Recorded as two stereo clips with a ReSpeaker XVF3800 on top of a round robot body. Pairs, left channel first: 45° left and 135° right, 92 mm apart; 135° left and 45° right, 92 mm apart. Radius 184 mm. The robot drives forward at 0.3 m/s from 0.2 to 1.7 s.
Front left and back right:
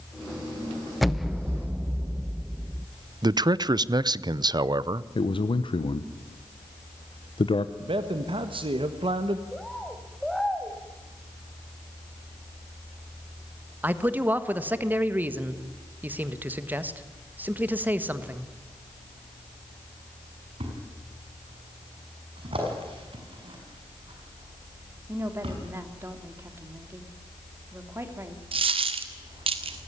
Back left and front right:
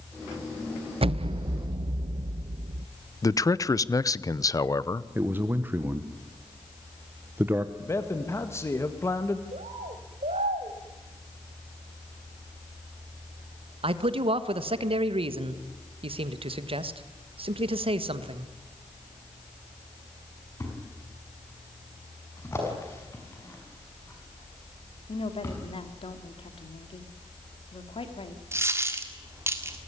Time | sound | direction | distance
1.0 | an explosion | 45° right | 0.8 m
3.2 | a man speaking | 175° right | 0.8 m
5.2 | a man speaking | 20° left | 1.2 m
7.8 | a man speaking | 165° right | 1.5 m
9.5 | a bird | 45° right | 1.3 m
13.8 | a man speaking | 65° right | 1.5 m
20.6 | a thud | 160° right | 6 m
25.1 | a woman speaking | 160° left | 2.5 m
28.5 | a dropped coin | 110° right | 1.6 m